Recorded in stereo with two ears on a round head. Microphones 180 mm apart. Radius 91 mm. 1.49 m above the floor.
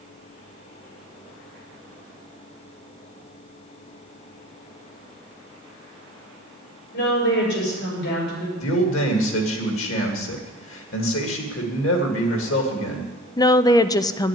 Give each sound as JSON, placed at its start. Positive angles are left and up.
{"t": 6.9, "sound": "a woman speaking", "side_deg": 60, "distance_m": 6.5}
{"t": 8.6, "sound": "a man speaking", "side_deg": 70, "distance_m": 2.5}
{"t": 13.4, "sound": "a woman speaking", "side_deg": 20, "distance_m": 0.6}